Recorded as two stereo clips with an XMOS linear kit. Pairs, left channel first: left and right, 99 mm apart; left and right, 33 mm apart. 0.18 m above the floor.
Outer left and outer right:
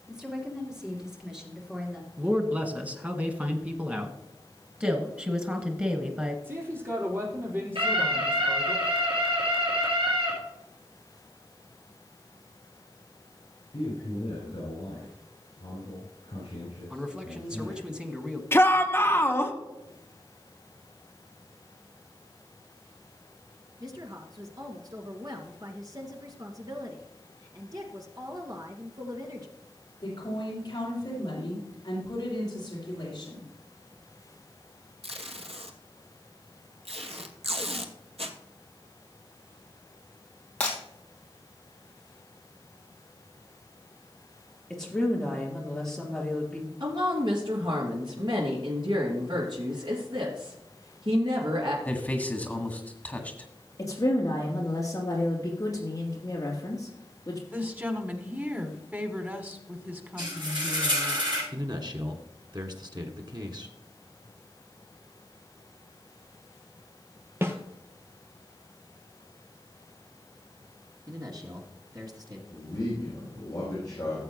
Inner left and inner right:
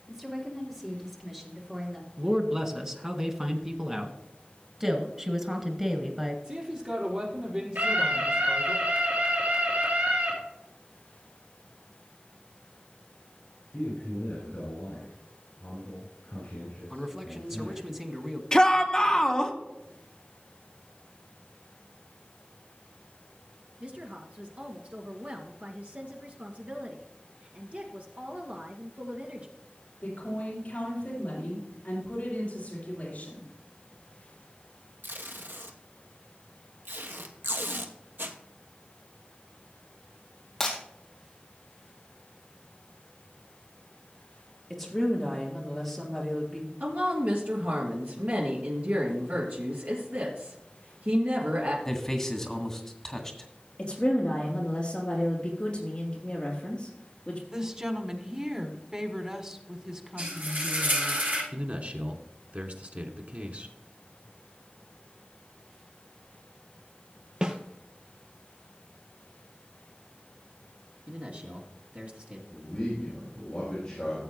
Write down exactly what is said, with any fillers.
Mister Wickham had received his commission before he left. Lord bless us, how they find people out. Still, she was haunted daily by... See if he's got a weapon of any sort on him, Miss Fargo. You can live without a wife. Honorable, conscientious. On reflection, Sir Richmond seemed to real... Come on! Mister Hobbs was almost overwhelmed by his sense of responsibility, and Dick was all alive and full of energy. They coined counterfeit money and put it into circulation. It's rude, I am, unless somebody would be... Among Mister Harmon's many endearing virtues is this. He never act... Their faces almost touched. It's rude, I am, unless somebody would be good to me and give me a reference. Which... This gentleman here favored us with his company here. In a nutshell, there's the state of the case. In a nutshell, there's the state of the... We, the beloved child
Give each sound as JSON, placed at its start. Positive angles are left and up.
{"t": 0.1, "sound": "a woman speaking", "side_deg": -5, "distance_m": 3.0}
{"t": 2.2, "sound": "a man speaking", "side_deg": -15, "distance_m": 1.4}
{"t": 4.8, "sound": "a woman speaking", "side_deg": -20, "distance_m": 1.3}
{"t": 6.4, "sound": "a man speaking", "side_deg": -20, "distance_m": 4.5}
{"t": 7.8, "sound": "a scream", "side_deg": -60, "distance_m": 3.5}
{"t": 13.7, "sound": "a man speaking", "side_deg": 70, "distance_m": 5.0}
{"t": 16.9, "sound": "a man speaking", "side_deg": -10, "distance_m": 1.3}
{"t": 18.5, "sound": "a shout", "side_deg": 25, "distance_m": 1.3}
{"t": 23.8, "sound": "a woman speaking", "side_deg": -40, "distance_m": 2.0}
{"t": 30.0, "sound": "a woman speaking", "side_deg": 45, "distance_m": 5.0}
{"t": 35.0, "sound": "tape being pulled", "side_deg": -75, "distance_m": 1.1}
{"t": 40.6, "sound": "breaking glass", "side_deg": 15, "distance_m": 3.0}
{"t": 44.7, "sound": "a woman speaking", "side_deg": 5, "distance_m": 3.5}
{"t": 46.8, "sound": "a woman speaking", "side_deg": -50, "distance_m": 3.5}
{"t": 51.9, "sound": "a man speaking", "side_deg": 15, "distance_m": 1.6}
{"t": 53.8, "sound": "a woman speaking", "side_deg": 35, "distance_m": 3.5}
{"t": 57.5, "sound": "a woman speaking", "side_deg": -15, "distance_m": 1.2}
{"t": 60.2, "sound": "frying", "side_deg": -50, "distance_m": 6.0}
{"t": 61.5, "sound": "a man speaking", "side_deg": -45, "distance_m": 1.4}
{"t": 67.4, "sound": "a snare drum", "side_deg": -25, "distance_m": 1.3}
{"t": 71.1, "sound": "a man speaking", "side_deg": -40, "distance_m": 2.0}
{"t": 72.5, "sound": "a man speaking", "side_deg": 35, "distance_m": 5.5}